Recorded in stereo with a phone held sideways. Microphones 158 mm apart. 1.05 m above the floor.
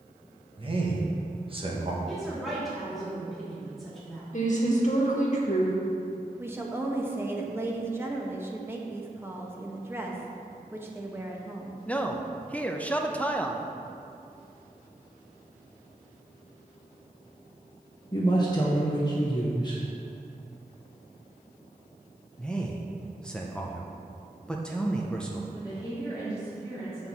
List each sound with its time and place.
0.6 s a man speaking: 35° right (ahead or behind), 1.2 m
2.1 s a woman speaking: centre (ahead or behind), 3 m
4.3 s a woman speaking: 50° left (ahead or behind), 1.5 m
6.4 s a woman speaking: 15° right (ahead or behind), 0.9 m
11.9 s a man speaking: 10° left (ahead or behind), 0.6 m
18.1 s a man speaking: 25° left (ahead or behind), 1.0 m
22.4 s a man speaking: 5° left (ahead or behind), 0.6 m
25.5 s a woman speaking: 10° right (ahead or behind), 3 m